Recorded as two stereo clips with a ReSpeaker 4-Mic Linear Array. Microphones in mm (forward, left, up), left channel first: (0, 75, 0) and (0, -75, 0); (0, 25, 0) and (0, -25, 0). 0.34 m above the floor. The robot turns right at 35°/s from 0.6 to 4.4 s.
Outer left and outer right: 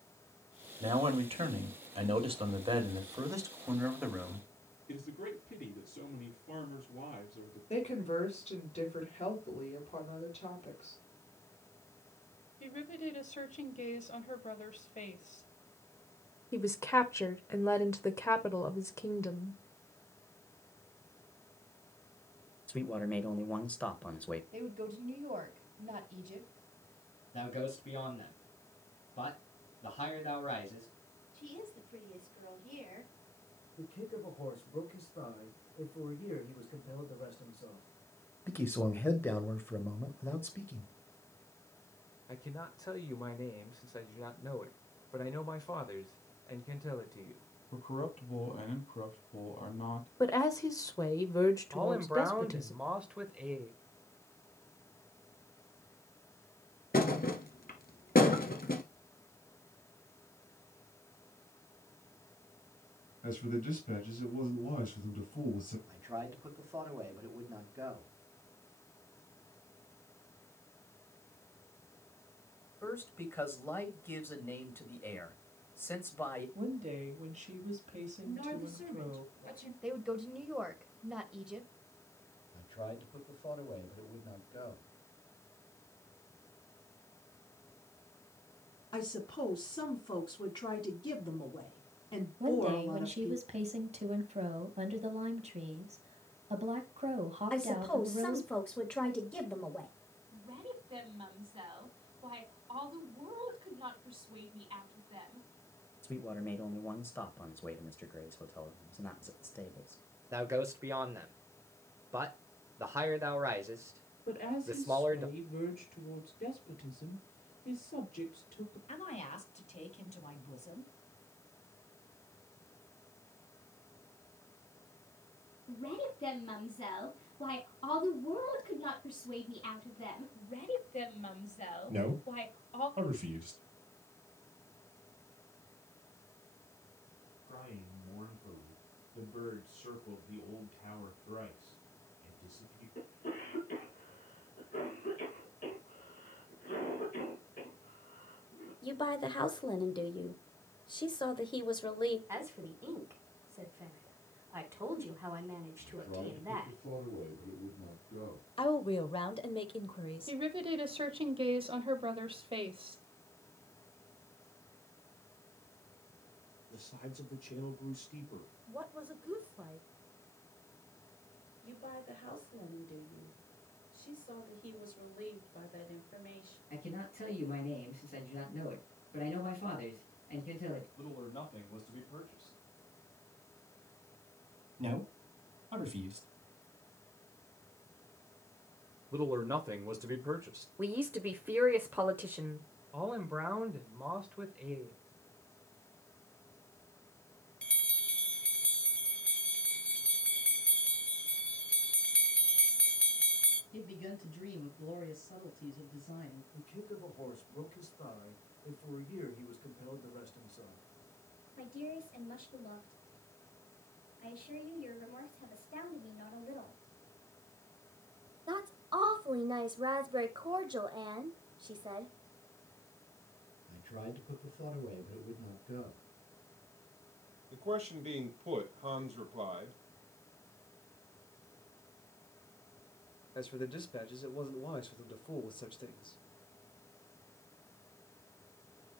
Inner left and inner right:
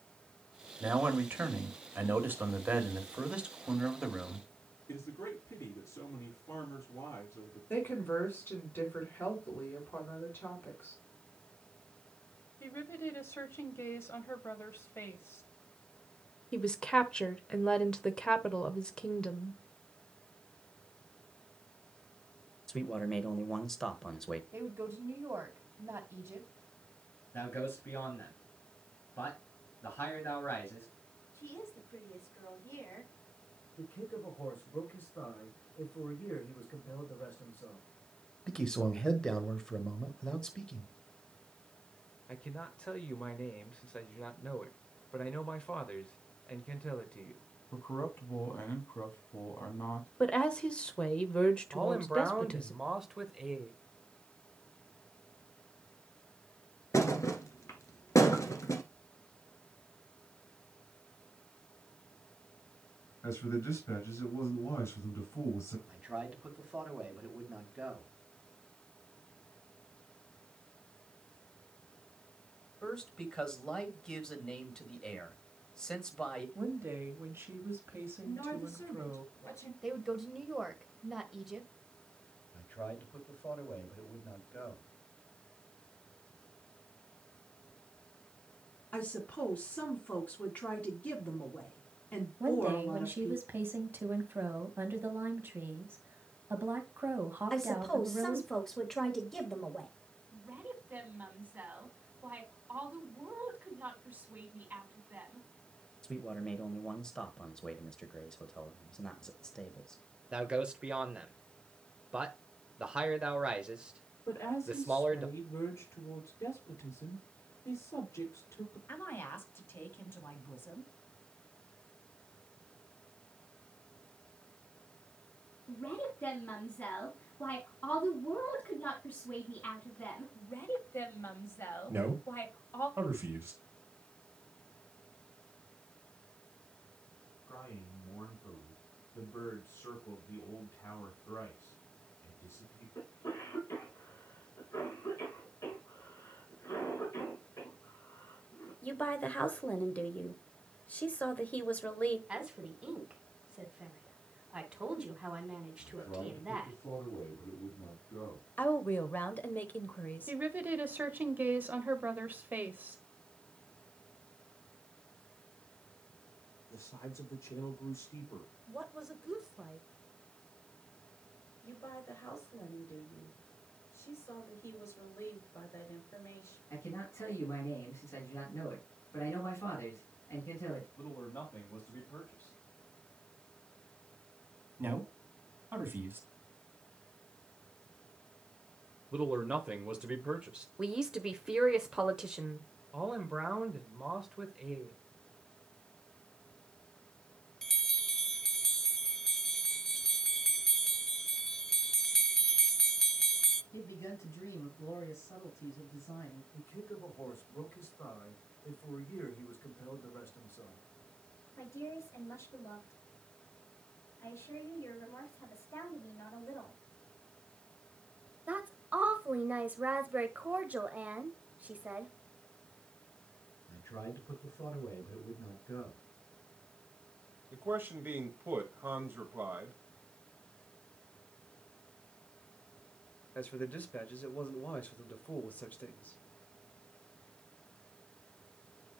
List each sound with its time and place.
0.8 s a man speaking: 125° right, 1.6 m; by 4.5 s 5° left, 1.6 m
4.9 s a man speaking: 80° left, 4.5 m
7.7 s a woman speaking: 45° left (ahead or behind), 3.5 m
12.6 s a woman speaking: 50° left (ahead or behind), 1.4 m
16.5 s a woman speaking: 15° left (ahead or behind), 0.9 m
22.7 s a man speaking: 10° left (ahead or behind), 1.1 m
24.5 s a woman speaking: 60° right (ahead or behind), 2.5 m
27.3 s a man speaking: 55° left (ahead or behind), 4 m
31.3 s a woman speaking: 60° left (ahead or behind), 4 m
33.8 s a man speaking: 40° left (ahead or behind), 1.6 m
38.5 s a man speaking: 15° left (ahead or behind), 1.2 m
42.3 s a man speaking: 25° left (ahead or behind), 1.0 m
47.7 s a man speaking: 45° left (ahead or behind), 2 m
50.2 s a woman speaking: 20° left (ahead or behind), 1.0 m
51.7 s a man speaking: 10° right (ahead or behind), 1.0 m
56.9 s a thud: 75° left (ahead or behind), 1.2 m
63.2 s a man speaking: 65° left (ahead or behind), 4.5 m
65.9 s a man speaking: 20° right (ahead or behind), 2.5 m
72.8 s a man speaking: 15° left (ahead or behind), 1.8 m
76.5 s a woman speaking: 50° right (ahead or behind), 2 m
78.2 s a woman speaking: 70° left (ahead or behind), 6 m
79.8 s a woman speaking: 5° right (ahead or behind), 1.2 m
82.5 s a man speaking: 35° left (ahead or behind), 2 m
88.9 s a woman speaking: 35° left (ahead or behind), 2.5 m
92.4 s a woman speaking: 45° right (ahead or behind), 1.8 m
97.5 s a woman speaking: 10° left (ahead or behind), 1.4 m
100.3 s a woman speaking: 35° right (ahead or behind), 3 m
106.0 s a man speaking: 15° left (ahead or behind), 1.0 m
110.3 s a man speaking: 20° right (ahead or behind), 0.9 m
114.3 s a woman speaking: 80° left, 5.5 m
118.9 s a woman speaking: 45° left (ahead or behind), 2 m
125.7 s a woman speaking: 40° left (ahead or behind), 3 m
130.3 s a woman speaking: 50° left (ahead or behind), 1.9 m
131.9 s a man speaking: 45° right (ahead or behind), 1.9 m
137.5 s a man speaking: 65° left (ahead or behind), 3.5 m
142.9 s a cough: 70° left (ahead or behind), 4.5 m
148.8 s a woman speaking: 30° left (ahead or behind), 1.1 m
152.3 s a woman speaking: 20° right (ahead or behind), 3 m
155.8 s a man speaking: 70° left (ahead or behind), 4.5 m
158.6 s a woman speaking: 35° left (ahead or behind), 1.0 m
160.3 s a woman speaking: 35° right (ahead or behind), 1.2 m
166.7 s a man speaking: 80° left, 5.5 m
168.7 s a woman speaking: 10° right (ahead or behind), 1.1 m
171.6 s a woman speaking: 65° left (ahead or behind), 5 m
176.7 s a man speaking: 75° left (ahead or behind), 6 m
181.0 s a man speaking: 50° left (ahead or behind), 2 m
184.8 s a man speaking: 45° right (ahead or behind), 2.5 m
189.1 s a man speaking: 20° right (ahead or behind), 1.1 m
190.8 s a woman speaking: 15° right (ahead or behind), 0.8 m
192.9 s a man speaking: 10° right (ahead or behind), 1.1 m
197.6 s a bell: 5° left (ahead or behind), 0.5 m
203.7 s a man speaking: 75° left (ahead or behind), 6.5 m
206.5 s a man speaking: 50° left (ahead or behind), 2 m
211.6 s a woman speaking: 70° left (ahead or behind), 5.5 m
218.5 s a woman speaking: 30° right (ahead or behind), 1.2 m
223.7 s a man speaking: 70° left (ahead or behind), 5 m
227.5 s a man speaking: 45° right (ahead or behind), 1.6 m
233.3 s a man speaking: 30° left (ahead or behind), 1.3 m